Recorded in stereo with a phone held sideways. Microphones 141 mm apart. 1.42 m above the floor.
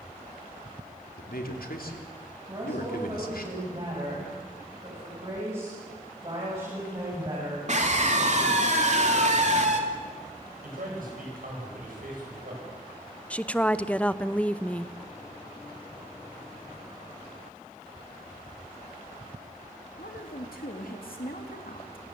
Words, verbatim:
Major Tracy, you are giving us a show. Better, but for Grace, Giles should have known better. He tried to speak on but his face was covered. She tried to get up and leave me. One of them, too, had smelled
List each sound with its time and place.
1.2 s a man speaking: 80° left, 3 m
2.5 s a woman speaking: 35° right (ahead or behind), 8 m
7.7 s a scream: 50° right (ahead or behind), 3.5 m
10.6 s a man speaking: 70° right (ahead or behind), 8.5 m
13.3 s a woman speaking: 10° left (ahead or behind), 0.7 m
20.0 s a woman speaking: 75° left (ahead or behind), 2 m